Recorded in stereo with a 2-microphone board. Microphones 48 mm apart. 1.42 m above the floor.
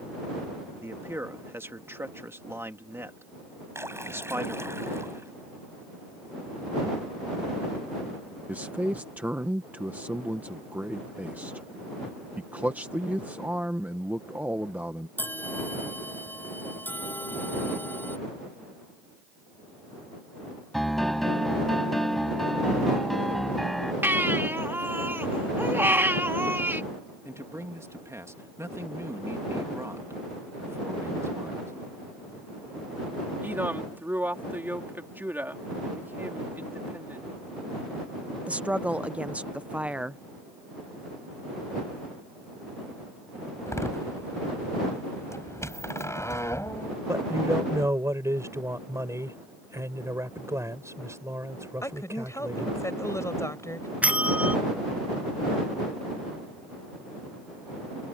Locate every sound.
0.8 s a man speaking: 60° right (ahead or behind)
3.8 s a splash: 65° right (ahead or behind)
8.5 s a man speaking: 35° right (ahead or behind)
15.2 s a bell: 40° left (ahead or behind)
20.7 s a piano: 5° left (ahead or behind)
24.0 s a baby crying: 45° right (ahead or behind)
27.2 s a man speaking: 75° right (ahead or behind)
33.4 s a woman speaking: 45° right (ahead or behind)
38.5 s a woman speaking: 30° right (ahead or behind)
43.7 s a door slam: 80° left
47.1 s a man speaking: 80° right
51.8 s a woman speaking: 85° left
54.0 s a bell: 30° right (ahead or behind)